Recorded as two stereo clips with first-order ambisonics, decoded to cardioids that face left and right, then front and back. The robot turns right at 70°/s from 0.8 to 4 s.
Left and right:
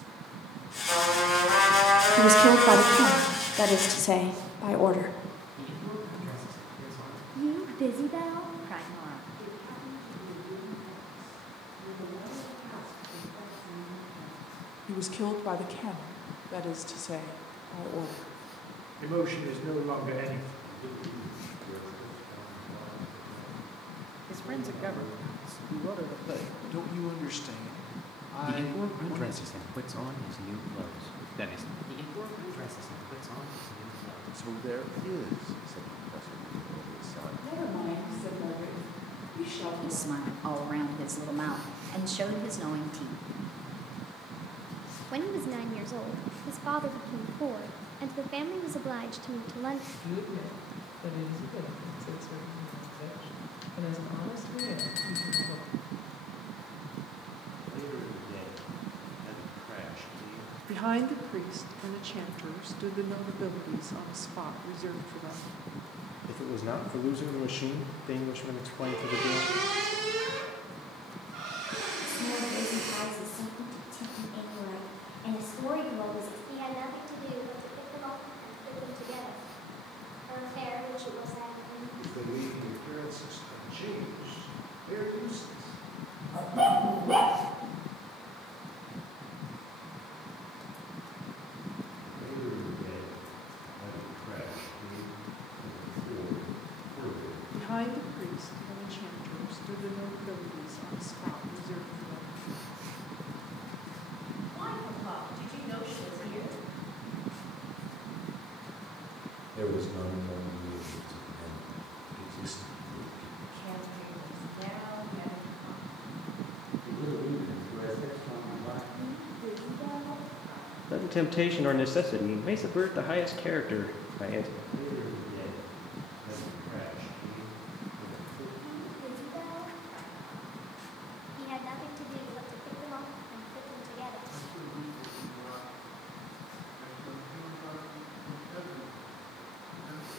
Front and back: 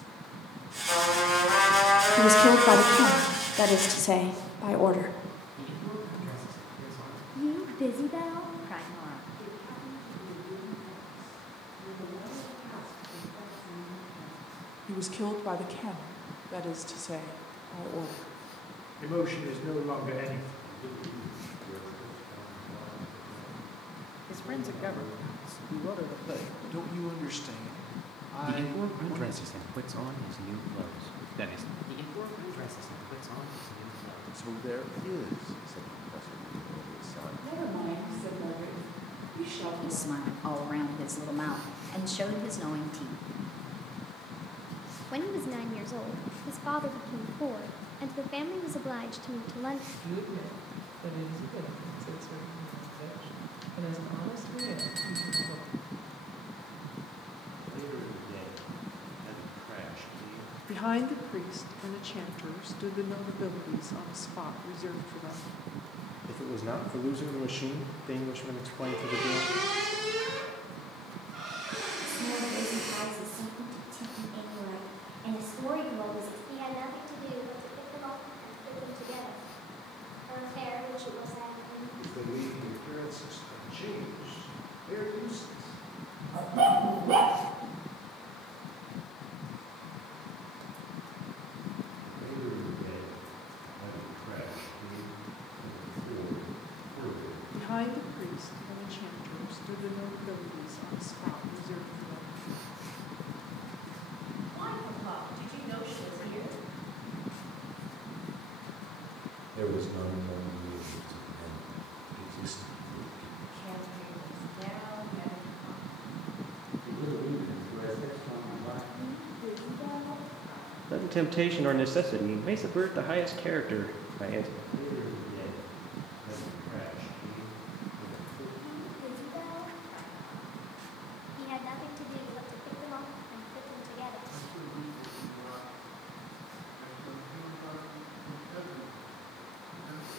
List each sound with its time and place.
0.9 s a trumpet: 5° left, 4.5 m; by 3.2 s 165° left, 4.5 m
2.2 s a woman speaking: 80° right, 0.8 m; by 5.1 s 45° left, 0.8 m
5.6 s a man speaking: 115° right, 5 m
7.3 s a woman speaking: 75° right, 0.8 m
9.4 s a woman speaking: 95° right, 5.5 m
14.9 s a woman speaking: 80° left, 0.7 m
19.0 s a man speaking: 70° right, 1.7 m
20.6 s a man speaking: 90° right, 3 m
24.3 s a man speaking: 35° right, 0.7 m
26.3 s a man speaking: 75° left, 1.0 m
28.5 s a man speaking: 175° right, 0.6 m
31.9 s a man speaking: 5° left, 1.4 m
34.3 s a man speaking: 75° right, 0.5 m
37.4 s a woman speaking: 145° left, 2.5 m
39.8 s a woman speaking: 85° right, 0.9 m
45.1 s a woman speaking: 85° right, 0.6 m
49.9 s a woman speaking: 140° left, 1.8 m
54.6 s a clink: 115° left, 2.5 m
57.6 s a man speaking: 140° right, 1.6 m
60.7 s a woman speaking: 60° right, 0.8 m
66.3 s a man speaking: 80° left, 0.8 m
68.8 s a squeak: 115° right, 4 m
72.0 s a woman speaking: 140° left, 3 m
76.5 s a woman speaking: 130° right, 1.9 m
82.0 s a man speaking: 85° right, 6 m
86.3 s a dog barking: 165° right, 2.5 m
92.1 s a man speaking: 175° right, 3 m
97.5 s a woman speaking: 25° left, 1.2 m
104.5 s a woman speaking: 160° right, 3.5 m
109.5 s a man speaking: 160° right, 2.5 m
113.4 s a woman speaking: 90° right, 3 m
116.8 s a man speaking: 135° right, 5.5 m
118.9 s a woman speaking: 45° right, 1.9 m
120.9 s a man speaking: 145° left, 0.6 m
124.6 s a man speaking: 100° right, 4.5 m
128.6 s a woman speaking: 30° right, 3 m
131.4 s a woman speaking: 15° left, 1.4 m
134.3 s a man speaking: 145° right, 4 m